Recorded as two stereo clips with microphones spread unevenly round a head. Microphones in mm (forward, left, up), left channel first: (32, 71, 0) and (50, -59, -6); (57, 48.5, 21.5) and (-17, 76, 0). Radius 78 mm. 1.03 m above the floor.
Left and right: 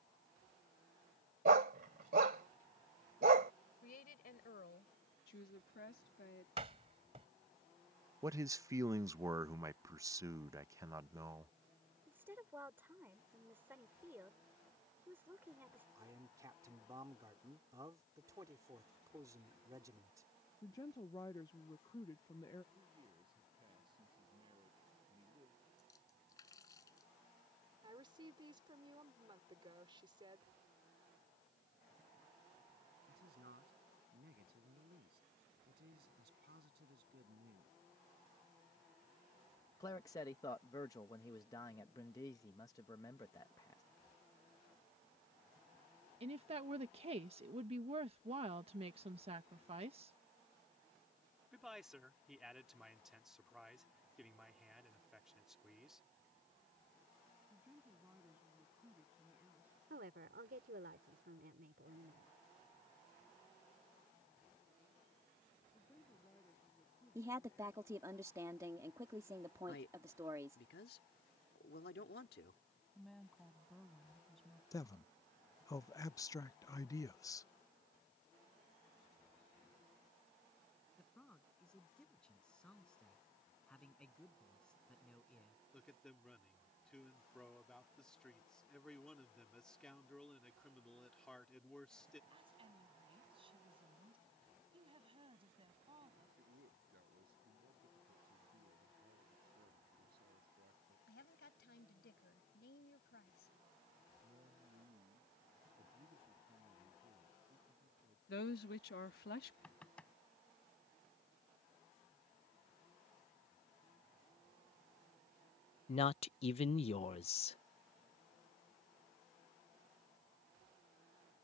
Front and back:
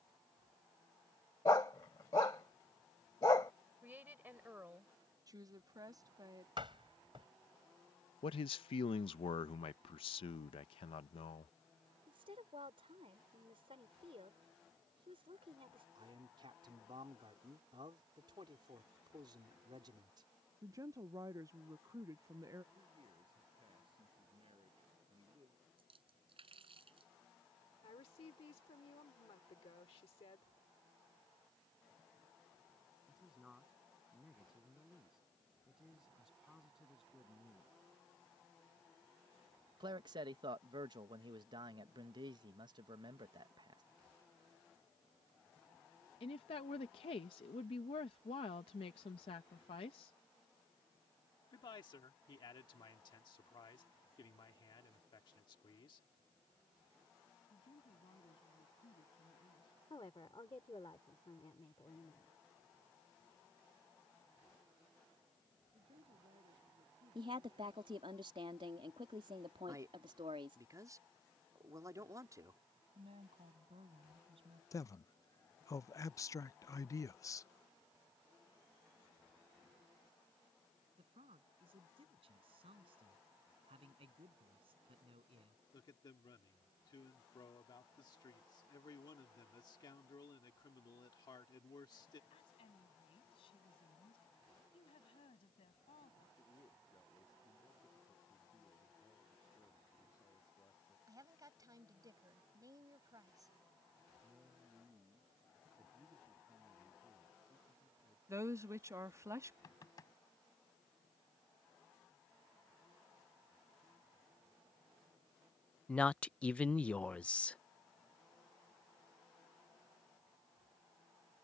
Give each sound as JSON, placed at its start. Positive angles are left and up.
{"t": 1.4, "sound": "a dog barking", "azimuth_deg": -75}
{"t": 3.8, "sound": "a woman speaking", "azimuth_deg": 90}
{"t": 5.3, "sound": "a woman speaking", "azimuth_deg": 130}
{"t": 6.6, "sound": "a door slam", "azimuth_deg": -140}
{"t": 8.2, "sound": "a man speaking", "azimuth_deg": -20}
{"t": 12.1, "sound": "a woman speaking", "azimuth_deg": -160}
{"t": 15.9, "sound": "a man speaking", "azimuth_deg": -150}
{"t": 20.6, "sound": "a woman speaking", "azimuth_deg": 165}
{"t": 22.7, "sound": "a man speaking", "azimuth_deg": -145}
{"t": 25.8, "sound": "a splash", "azimuth_deg": 170}
{"t": 27.8, "sound": "a woman speaking", "azimuth_deg": -30}
{"t": 33.1, "sound": "a man speaking", "azimuth_deg": -110}
{"t": 39.8, "sound": "a man speaking", "azimuth_deg": 170}
{"t": 46.2, "sound": "a woman speaking", "azimuth_deg": -45}
{"t": 51.5, "sound": "a man speaking", "azimuth_deg": 5}
{"t": 57.5, "sound": "a woman speaking", "azimuth_deg": -5}
{"t": 59.9, "sound": "a woman speaking", "azimuth_deg": -85}
{"t": 65.7, "sound": "a woman speaking", "azimuth_deg": 175}
{"t": 67.2, "sound": "a woman speaking", "azimuth_deg": -155}
{"t": 69.7, "sound": "a man speaking", "azimuth_deg": 110}
{"t": 73.0, "sound": "a woman speaking", "azimuth_deg": -175}
{"t": 74.7, "sound": "a man speaking", "azimuth_deg": 35}
{"t": 81.0, "sound": "a man speaking", "azimuth_deg": -175}
{"t": 85.7, "sound": "a man speaking", "azimuth_deg": 15}
{"t": 92.3, "sound": "a woman speaking", "azimuth_deg": -35}
{"t": 96.4, "sound": "a man speaking", "azimuth_deg": -90}
{"t": 101.1, "sound": "a woman speaking", "azimuth_deg": 120}
{"t": 104.2, "sound": "a man speaking", "azimuth_deg": -130}
{"t": 108.3, "sound": "a woman speaking", "azimuth_deg": 110}
{"t": 109.6, "sound": "knocking", "azimuth_deg": 20}
{"t": 115.9, "sound": "a woman speaking", "azimuth_deg": 65}